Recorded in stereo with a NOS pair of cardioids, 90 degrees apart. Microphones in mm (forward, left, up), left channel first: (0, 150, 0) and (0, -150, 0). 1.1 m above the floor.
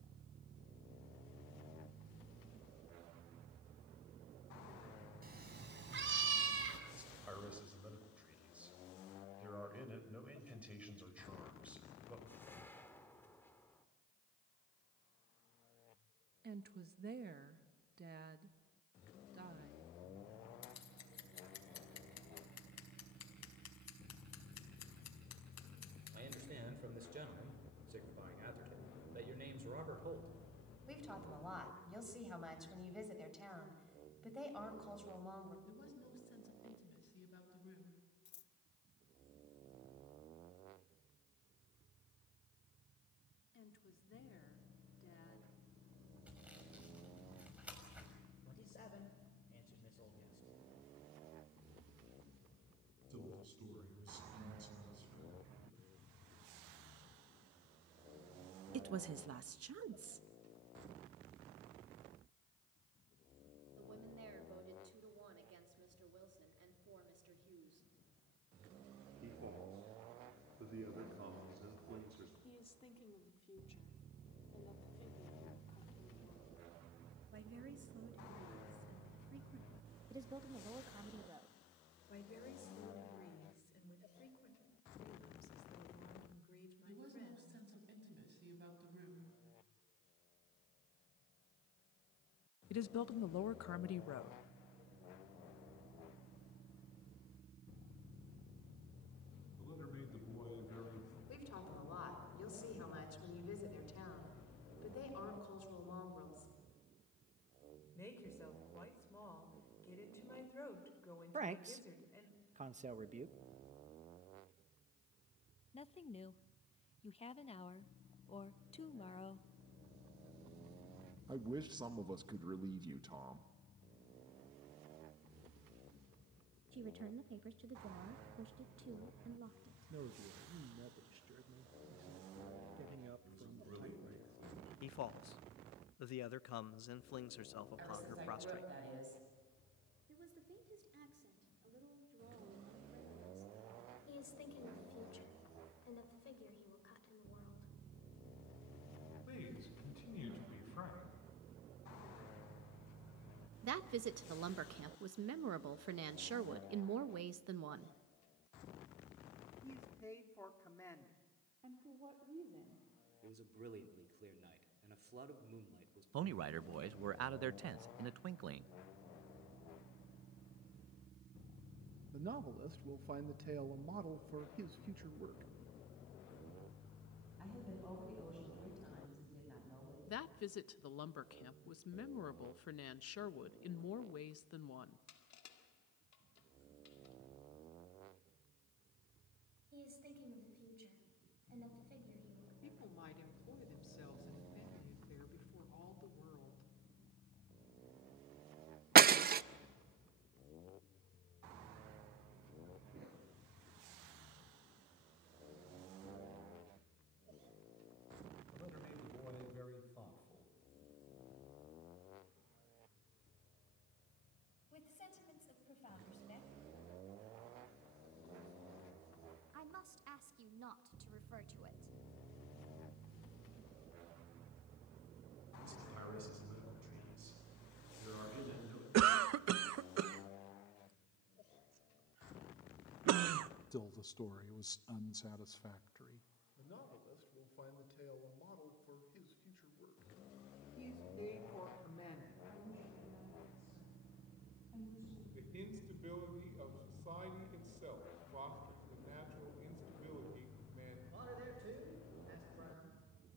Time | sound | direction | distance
5.2 | a cat meowing | 30° right | 3 m
6.9 | a man speaking | 5° right | 6 m
12.3 | a whoosh | 5° left | 2 m
16.4 | a woman speaking | 35° right | 1.4 m
20.6 | scissors | 60° left | 4.5 m
26.1 | a man speaking | 30° right | 4.5 m
30.9 | a woman speaking | straight ahead | 6.5 m
35.6 | a woman speaking | 40° left | 6.5 m
38.2 | scissors | 65° left | 1.0 m
43.5 | a woman speaking | 45° left | 3 m
46.3 | sawing | 5° right | 6.5 m
48.5 | a man speaking | 30° left | 4.5 m
53.1 | a man speaking | 55° right | 8 m
58.7 | a woman speaking | 55° right | 1.3 m
63.8 | a woman speaking | 55° right | 3 m
69.2 | a man speaking | 45° right | 3 m
72.4 | a woman speaking | 20° left | 2.5 m
77.3 | a woman speaking | 40° right | 2.5 m
80.1 | a woman speaking | 15° right | 1.7 m
82.1 | a woman speaking | 35° left | 4 m
86.8 | a woman speaking | 35° right | 8 m
92.7 | a woman speaking | 65° left | 0.9 m
99.6 | a man speaking | 15° left | 8.5 m
101.3 | a woman speaking | 55° left | 6 m
108.0 | a woman speaking | 10° left | 5.5 m
111.3 | a man speaking | 25° right | 1.1 m
115.7 | a woman speaking | 20° left | 0.8 m
121.3 | a man speaking | 15° right | 1.1 m
126.7 | a woman speaking | 45° right | 1.3 m
129.9 | a man speaking | 50° right | 1.3 m
133.2 | a man speaking | 50° right | 5.5 m
134.8 | a man speaking | 65° left | 0.7 m
137.8 | a woman speaking | 40° right | 9 m
140.1 | a woman speaking | 35° right | 3.5 m
144.1 | a woman speaking | 45° left | 4 m
149.3 | a man speaking | 60° left | 4.5 m
153.6 | a woman speaking | 60° right | 1.1 m
159.6 | a man speaking | 10° left | 2.5 m
161.6 | a woman speaking | 20° right | 2.5 m
163.2 | a man speaking | 35° right | 2.5 m
166.1 | a man speaking | 55° right | 0.6 m
172.1 | a man speaking | 30° right | 0.9 m
177.4 | a woman speaking | straight ahead | 8 m
180.1 | a woman speaking | 55° left | 0.9 m
185.1 | crushing | 65° left | 2 m
189.7 | a woman speaking | 30° right | 6.5 m
192.6 | a woman speaking | 55° left | 3.5 m
198.9 | breaking glass | 35° right | 0.5 m
202.9 | a thud | 35° right | 6 m
208.5 | a man speaking | 5° left | 5.5 m
214.7 | a woman speaking | 25° left | 6 m
219.5 | a woman speaking | 65° right | 1.4 m
225.6 | a man speaking | 65° right | 9.5 m
228.9 | a cough | 60° right | 0.7 m
233.7 | a man speaking | 15° left | 0.9 m
236.6 | a man speaking | 40° left | 3 m
240.8 | a man speaking | 20° left | 3 m
242.5 | a woman speaking | 10° right | 8 m
245.3 | a man speaking | 25° right | 3.5 m
251.1 | a man speaking | 45° right | 4.5 m